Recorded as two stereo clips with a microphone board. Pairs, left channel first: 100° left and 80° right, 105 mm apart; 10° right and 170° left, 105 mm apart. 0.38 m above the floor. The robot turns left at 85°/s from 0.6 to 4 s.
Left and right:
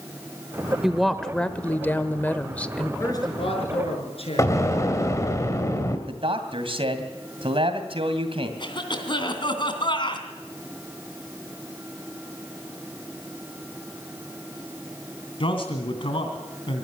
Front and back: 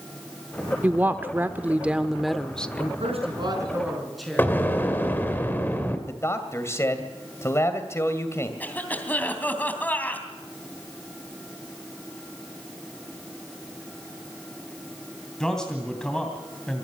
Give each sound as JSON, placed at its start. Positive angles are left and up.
{"t": 0.8, "sound": "a woman speaking", "azimuth_deg": -155, "distance_m": 0.8}
{"t": 3.0, "sound": "a man speaking", "azimuth_deg": 165, "distance_m": 5.0}
{"t": 4.4, "sound": "an explosion", "azimuth_deg": 55, "distance_m": 2.0}
{"t": 6.1, "sound": "a man speaking", "azimuth_deg": -70, "distance_m": 2.5}
{"t": 8.6, "sound": "a cough", "azimuth_deg": 60, "distance_m": 3.0}
{"t": 15.4, "sound": "a man speaking", "azimuth_deg": 70, "distance_m": 2.5}